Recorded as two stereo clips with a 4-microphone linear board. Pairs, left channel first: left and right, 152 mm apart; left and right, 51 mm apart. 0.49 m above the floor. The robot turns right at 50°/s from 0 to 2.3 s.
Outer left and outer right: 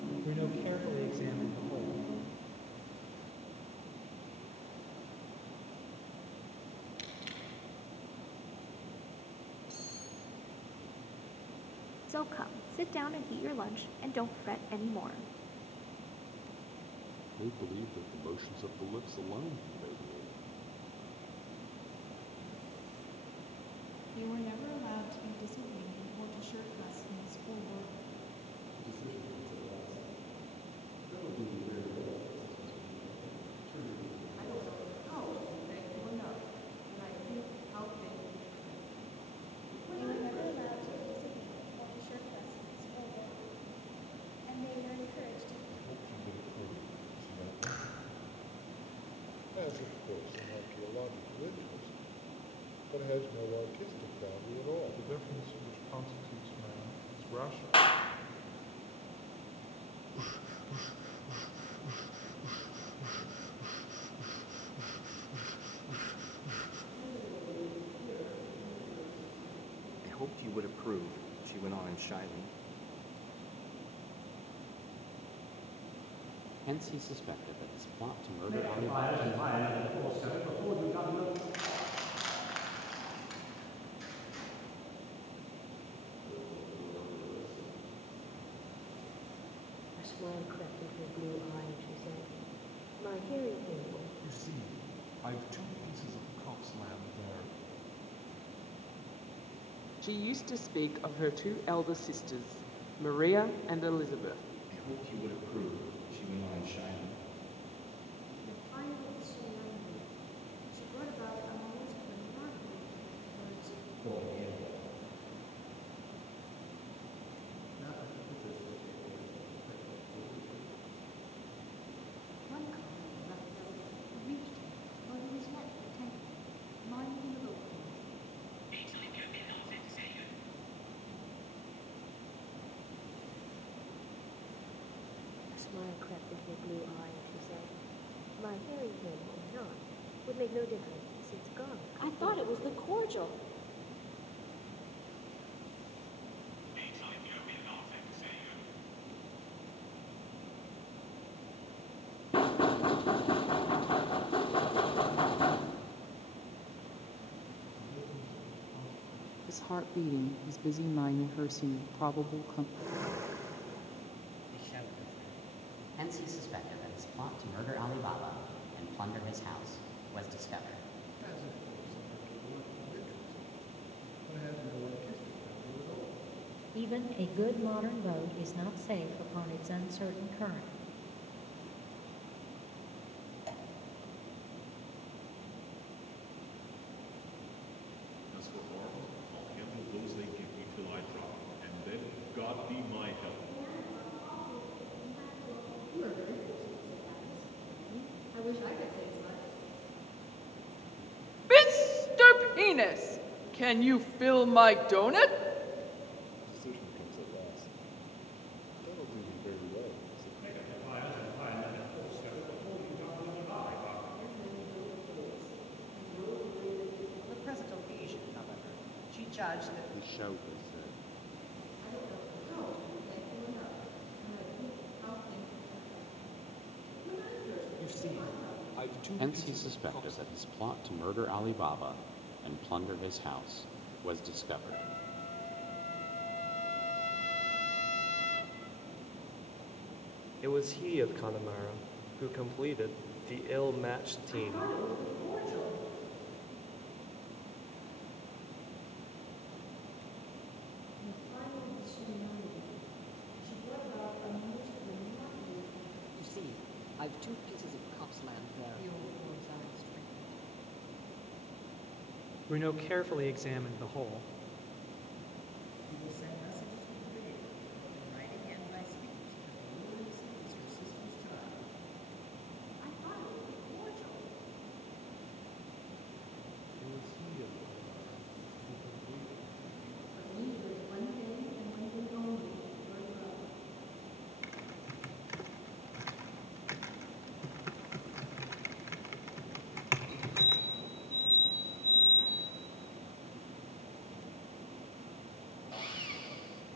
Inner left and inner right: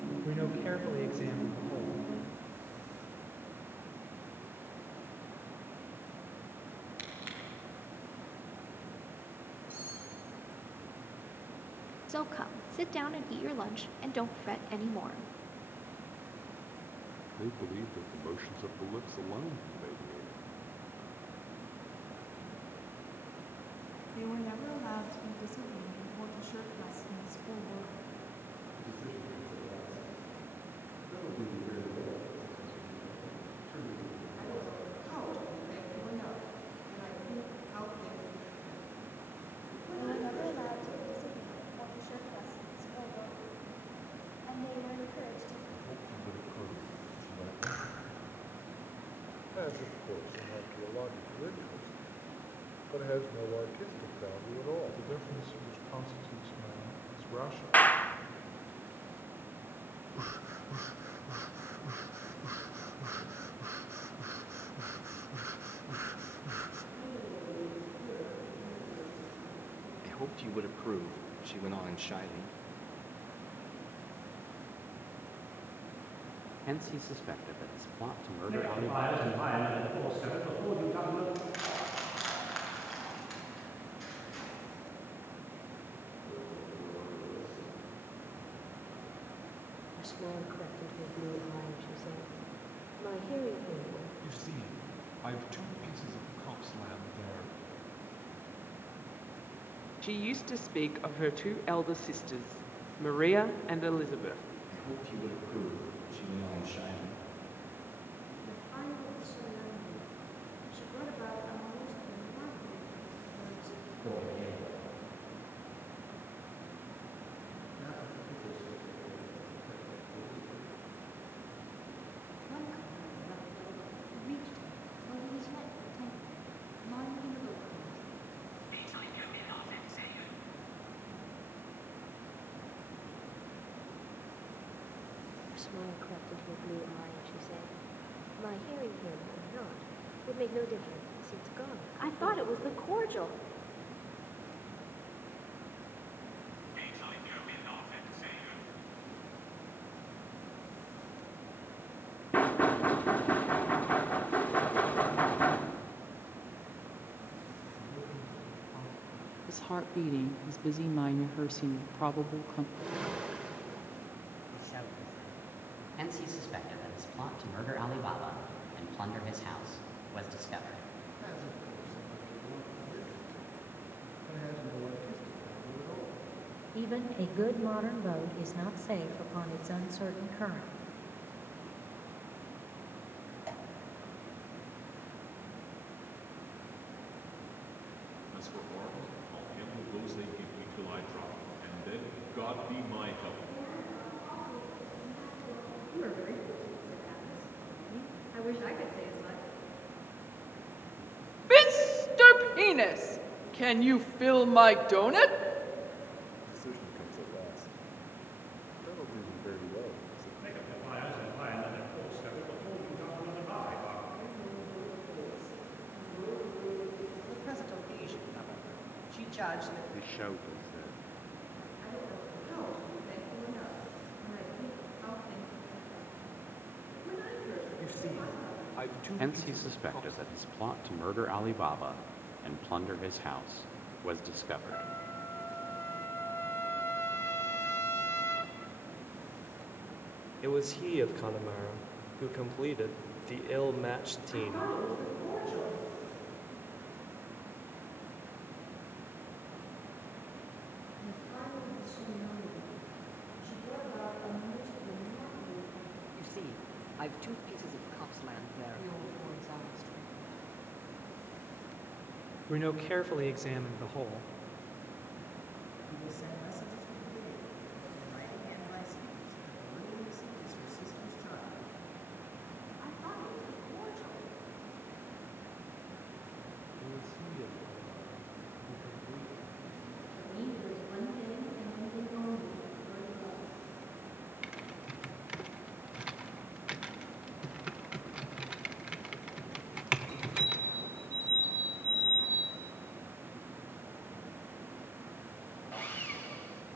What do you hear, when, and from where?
0.2 s a man speaking: 80° right, 2 m; by 2.0 s 10° left, 2 m
7.0 s crushing: 50° right (ahead or behind), 5.5 m
9.7 s cutlery clinking: 40° right (ahead or behind), 9.5 m
12.1 s a woman speaking: 15° left (ahead or behind), 0.9 m
17.4 s a man speaking: 35° right (ahead or behind), 0.9 m
24.1 s a woman speaking: 40° left (ahead or behind), 4 m
28.8 s a man speaking: 40° right (ahead or behind), 7 m
34.4 s a woman speaking: 10° right (ahead or behind), 5.5 m
40.0 s a woman speaking: 60° left (ahead or behind), 2.5 m
45.7 s a man speaking: 65° left (ahead or behind), 2.5 m
47.6 s a crack: 45° right (ahead or behind), 5.5 m
49.5 s a man speaking: 55° left (ahead or behind), 1.5 m
54.9 s a man speaking: 5° left (ahead or behind), 2 m
57.7 s a clap: 35° left (ahead or behind), 0.9 m
60.1 s breathing: 55° right (ahead or behind), 0.9 m
66.9 s a woman speaking: 40° right (ahead or behind), 8.5 m
70.0 s a man speaking: 15° right (ahead or behind), 1.1 m
76.7 s a man speaking: 40° right (ahead or behind), 1.1 m
78.5 s a man speaking: 20° right (ahead or behind), 4.5 m
81.3 s crushing: centre (ahead or behind), 7.5 m
86.2 s a man speaking: 5° left (ahead or behind), 10 m
90.0 s a woman speaking: 10° left (ahead or behind), 1.9 m
94.2 s a man speaking: 20° right (ahead or behind), 3.5 m
100.0 s a woman speaking: 25° left (ahead or behind), 1.0 m
104.7 s a man speaking: 80° right, 9.5 m
108.4 s a woman speaking: 20° left (ahead or behind), 5.5 m
114.0 s a man speaking: 55° right (ahead or behind), 6.5 m
117.8 s a man speaking: 20° left (ahead or behind), 4.5 m
122.5 s a woman speaking: 5° left (ahead or behind), 4.5 m
128.7 s whispering: 60° left (ahead or behind), 3 m
135.5 s a woman speaking: 15° right (ahead or behind), 1.1 m
142.0 s a woman speaking: 40° left (ahead or behind), 1.2 m
146.8 s whispering: 50° right (ahead or behind), 3 m
152.3 s knocking: 35° left (ahead or behind), 0.7 m
157.7 s a man speaking: 65° left (ahead or behind), 4 m
159.5 s a woman speaking: 20° left (ahead or behind), 0.8 m
162.8 s a whoosh: 20° right (ahead or behind), 1.0 m
164.5 s a man speaking: 65° left (ahead or behind), 2.5 m
166.0 s a man speaking: 20° right (ahead or behind), 3.5 m
171.2 s a man speaking: 65° right (ahead or behind), 4 m
176.7 s a woman speaking: 50° right (ahead or behind), 2 m
183.5 s dripping: 40° right (ahead or behind), 1.7 m
188.3 s a man speaking: 70° right (ahead or behind), 5 m
193.4 s a woman speaking: 5° right (ahead or behind), 8.5 m
195.9 s a woman speaking: 30° right (ahead or behind), 6 m
201.5 s a shout: centre (ahead or behind), 1.2 m
206.4 s a man speaking: 60° left (ahead or behind), 1.5 m
210.4 s a man speaking: 50° right (ahead or behind), 7.5 m
214.2 s a woman speaking: 75° right (ahead or behind), 8 m
217.2 s a man speaking: centre (ahead or behind), 3.5 m
219.9 s a man speaking: 35° left (ahead or behind), 0.8 m
221.8 s a woman speaking: 30° right (ahead or behind), 7 m
227.8 s a man speaking: 40° left (ahead or behind), 1.9 m
229.2 s a man speaking: 35° right (ahead or behind), 0.8 m
234.7 s a trumpet: 50° left (ahead or behind), 1.3 m
240.4 s a man speaking: 5° right (ahead or behind), 1.5 m
244.3 s a woman speaking: 20° left (ahead or behind), 8.5 m
251.0 s a woman speaking: 25° left (ahead or behind), 8 m
256.1 s a man speaking: 35° right (ahead or behind), 1.5 m
258.8 s a woman speaking: 70° right (ahead or behind), 3 m
262.5 s a man speaking: centre (ahead or behind), 1.0 m
265.9 s a man speaking: 70° left (ahead or behind), 4.5 m
272.8 s a woman speaking: 75° right (ahead or behind), 5 m
276.8 s a man speaking: 65° right (ahead or behind), 1.9 m
280.2 s a woman speaking: 20° right (ahead or behind), 7 m
284.4 s typing on a keyboard: 15° right (ahead or behind), 1.1 m
290.1 s a fire alarm: 75° right (ahead or behind), 8 m
295.7 s sawing: 30° left (ahead or behind), 3 m